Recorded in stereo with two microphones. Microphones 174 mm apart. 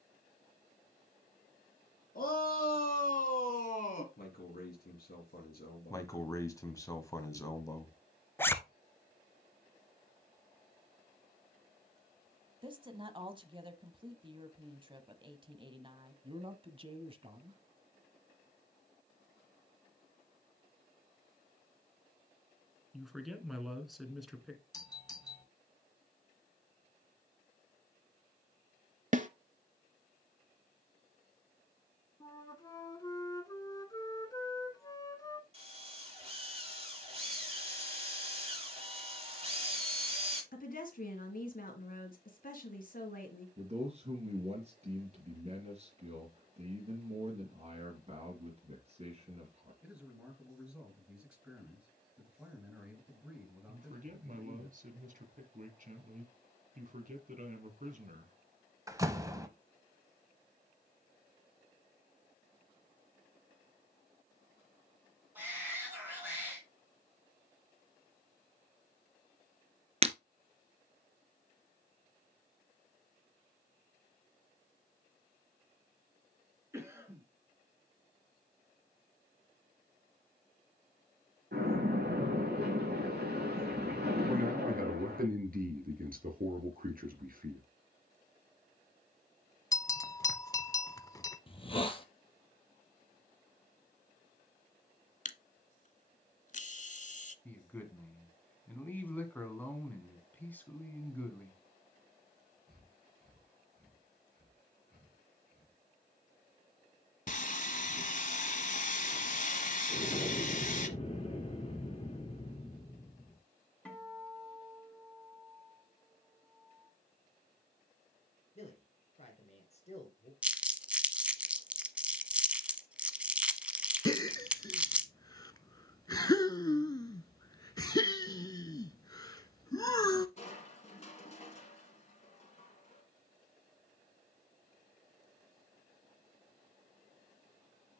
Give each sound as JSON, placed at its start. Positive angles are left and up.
{"t": 2.1, "sound": "a shout", "side_deg": 60, "distance_m": 3.0}
{"t": 4.2, "sound": "a man speaking", "side_deg": 55, "distance_m": 2.5}
{"t": 5.9, "sound": "a man speaking", "side_deg": 20, "distance_m": 1.4}
{"t": 8.4, "sound": "a zipper", "side_deg": 15, "distance_m": 0.8}
{"t": 12.6, "sound": "a woman speaking", "side_deg": -30, "distance_m": 1.2}
{"t": 16.2, "sound": "a man speaking", "side_deg": -35, "distance_m": 1.2}
{"t": 22.9, "sound": "a man speaking", "side_deg": 0, "distance_m": 2.0}
{"t": 24.7, "sound": "a doorbell", "side_deg": 20, "distance_m": 3.0}
{"t": 29.1, "sound": "a snare drum", "side_deg": -50, "distance_m": 0.5}
{"t": 32.2, "sound": "a flute", "side_deg": 20, "distance_m": 1.2}
{"t": 35.5, "sound": "a drill", "side_deg": -35, "distance_m": 6.0}
{"t": 40.5, "sound": "a woman speaking", "side_deg": 55, "distance_m": 2.0}
{"t": 43.6, "sound": "a man speaking", "side_deg": -40, "distance_m": 2.5}
{"t": 49.8, "sound": "a man speaking", "side_deg": -10, "distance_m": 3.5}
{"t": 53.7, "sound": "a man speaking", "side_deg": -50, "distance_m": 1.9}
{"t": 58.9, "sound": "a door slam", "side_deg": -20, "distance_m": 0.9}
{"t": 65.3, "sound": "a shout", "side_deg": -10, "distance_m": 2.5}
{"t": 70.0, "sound": "breaking glass", "side_deg": -40, "distance_m": 0.8}
{"t": 76.7, "sound": "a cough", "side_deg": -15, "distance_m": 3.5}
{"t": 81.5, "sound": "a splash", "side_deg": -70, "distance_m": 5.0}
{"t": 84.3, "sound": "a man speaking", "side_deg": -55, "distance_m": 3.0}
{"t": 89.7, "sound": "a bell", "side_deg": 20, "distance_m": 0.5}
{"t": 91.5, "sound": "a hiss", "side_deg": 30, "distance_m": 1.1}
{"t": 95.2, "sound": "a camera shutter", "side_deg": 45, "distance_m": 0.5}
{"t": 97.5, "sound": "a man speaking", "side_deg": 10, "distance_m": 2.0}
{"t": 102.7, "sound": "breathing", "side_deg": -50, "distance_m": 5.0}
{"t": 107.3, "sound": "sawing", "side_deg": 50, "distance_m": 0.9}
{"t": 109.9, "sound": "an explosion", "side_deg": 30, "distance_m": 2.5}
{"t": 113.8, "sound": "a guitar", "side_deg": 5, "distance_m": 2.0}
{"t": 118.5, "sound": "a man speaking", "side_deg": 40, "distance_m": 3.0}
{"t": 120.4, "sound": "crumpling", "side_deg": -5, "distance_m": 0.7}
{"t": 124.0, "sound": "a gasp", "side_deg": 20, "distance_m": 0.6}
{"t": 130.4, "sound": "crushing", "side_deg": 40, "distance_m": 1.8}